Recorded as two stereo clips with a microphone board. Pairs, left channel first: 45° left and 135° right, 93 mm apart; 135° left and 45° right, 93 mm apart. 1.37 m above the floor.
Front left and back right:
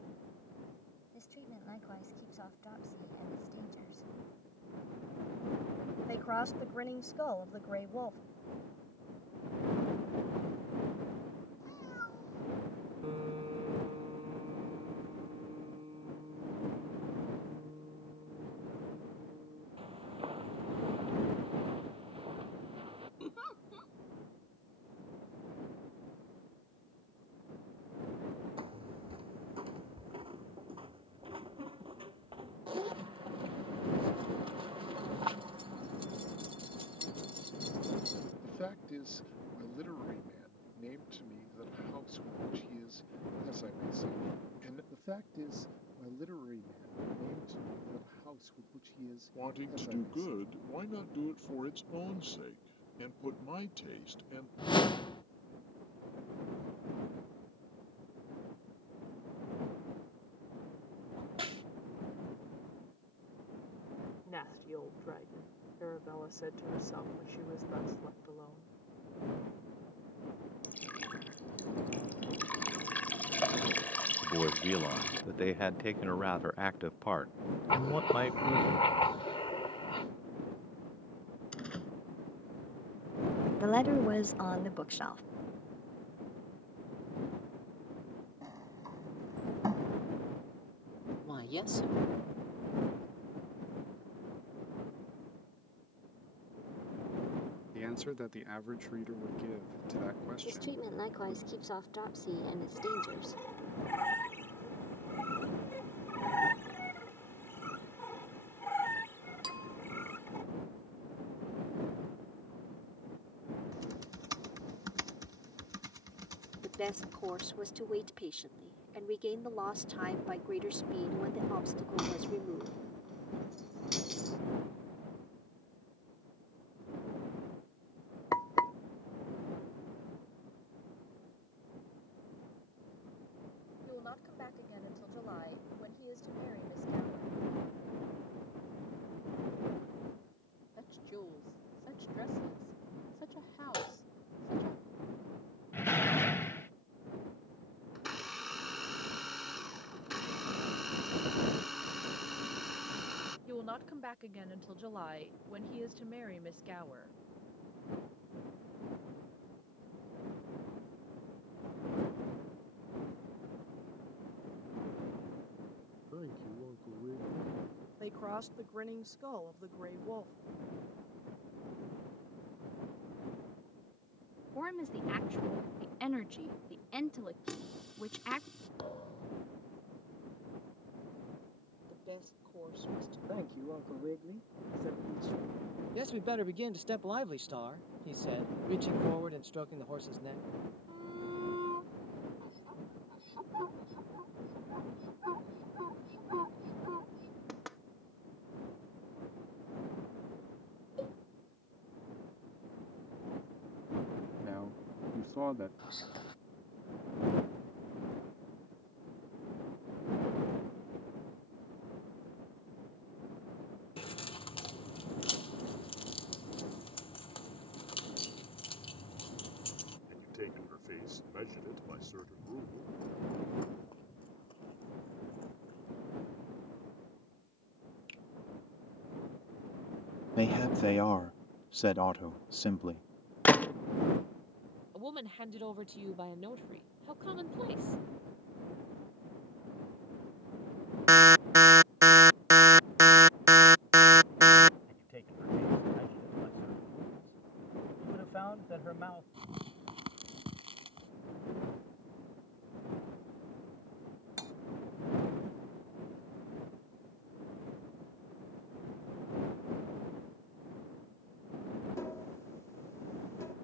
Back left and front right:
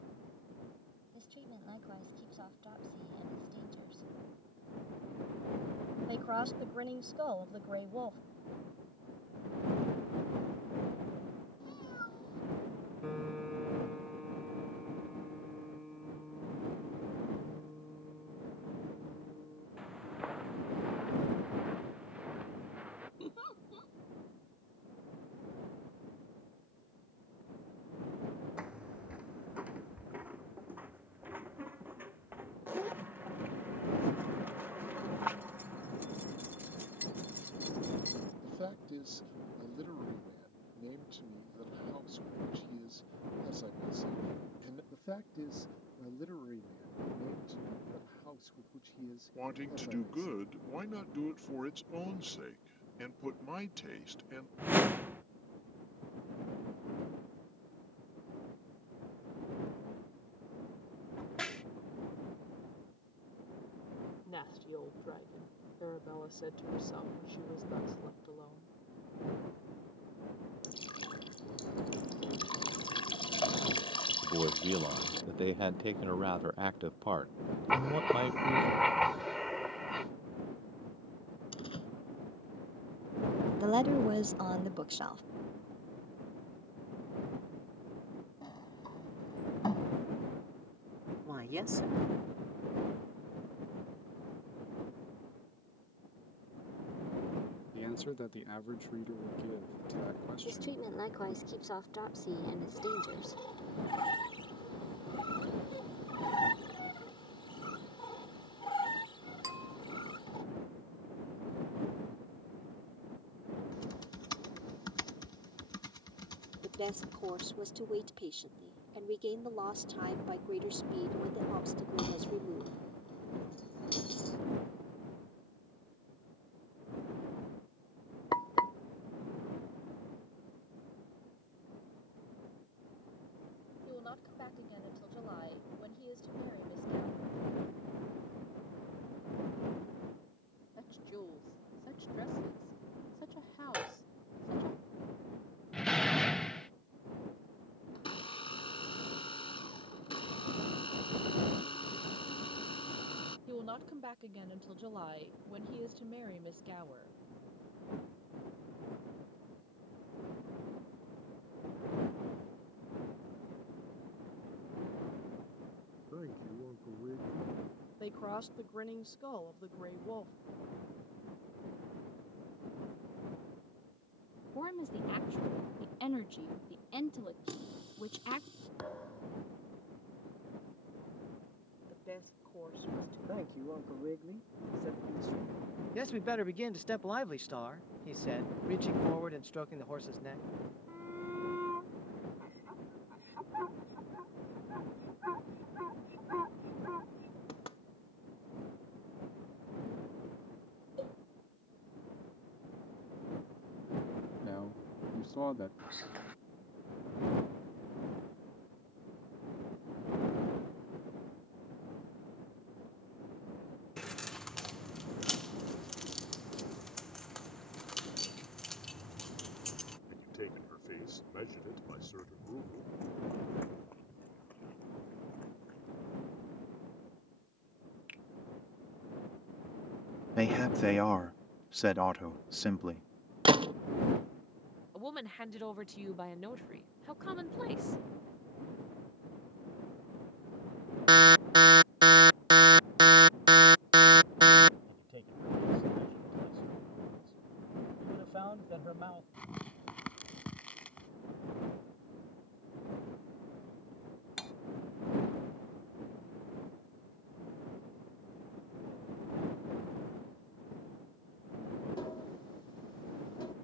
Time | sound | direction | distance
1.1 | a woman speaking | 10° right | ?
6.1 | a woman speaking | 10° right | ?
11.6 | a cat meowing | 100° left | ?
13.0 | a piano | 130° right | ?
19.8 | footsteps | 130° right | ?
23.2 | a giggle | 130° left | ?
28.6 | footsteps | 125° right | ?
32.7 | a zipper | 110° right | ?
38.4 | a man speaking | 30° right | ?
44.9 | a man speaking | straight behind | ?
49.4 | a man speaking | 45° left | ?
54.6 | a whoosh | 20° left | ?
61.2 | a crack | 145° right | ?
64.2 | a woman speaking | 110° left | ?
70.6 | dripping | 120° left | ?
74.2 | a man speaking | 30° right | ?
77.7 | writing | 45° left | ?
81.5 | a door slam | 125° left | ?
83.6 | a woman speaking | 25° right | ?
88.4 | a sliding door | 175° left | ?
91.2 | a woman speaking | 15° left | ?
97.7 | a man speaking | 145° left | ?
100.5 | a woman speaking | 90° left | ?
102.8 | a squeak | 110° left | ?
109.4 | a bell | 100° right | ?
113.7 | typing on a keyboard | 175° left | ?
116.6 | a woman speaking | 55° right | ?
122.0 | keys jangling | 140° left | ?
128.3 | frying | 100° left | ?
133.9 | a woman speaking | 100° left | ?
140.8 | a woman speaking | 95° left | ?
143.7 | a gunshot | 30° left | ?
145.7 | a door slam | 60° left | ?
147.9 | a blender | 140° left | ?
153.5 | a woman speaking | 55° right | ?
166.1 | a man speaking | 100° right | ?
168.0 | a woman speaking | 175° left | ?
174.6 | a woman speaking | 130° left | ?
177.5 | a running tap | 40° right | ?
178.8 | a thud | 60° left | ?
181.9 | a woman speaking | 155° right | ?
183.3 | a man speaking | 95° right | ?
185.9 | a man speaking | 150° right | ?
190.9 | a shout | 110° right | ?
197.5 | knocking | 135° left | ?
201.0 | a cowbell | 55° right | ?
204.4 | a man speaking | 170° left | ?
205.8 | whispering | 25° left | ?
214.0 | keys jangling | 50° left | ?
220.1 | a man speaking | straight behind | ?
221.8 | running footsteps | 80° left | ?
228.1 | a finger snap | 115° right | ?
230.4 | a man speaking | 45° left | ?
233.4 | a gunshot | 25° right | ?
234.9 | a woman speaking | 135° right | ?
241.1 | an alarm | 75° right | ?
244.9 | a man speaking | 25° right | ?
249.3 | tearing paper | 150° right | ?
254.4 | cutlery clinking | 130° right | ?
262.0 | tapping | 105° left | ?